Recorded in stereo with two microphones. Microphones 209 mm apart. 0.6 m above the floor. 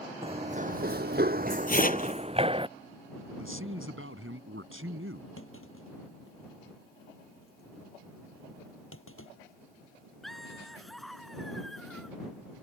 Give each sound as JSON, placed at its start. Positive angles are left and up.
{"t": 0.2, "sound": "running footsteps", "side_deg": -25}
{"t": 1.7, "sound": "tearing paper", "side_deg": 40}
{"t": 3.3, "sound": "a man speaking", "side_deg": -80}
{"t": 5.4, "sound": "a clunk", "side_deg": 85}
{"t": 10.2, "sound": "laughter", "side_deg": 0}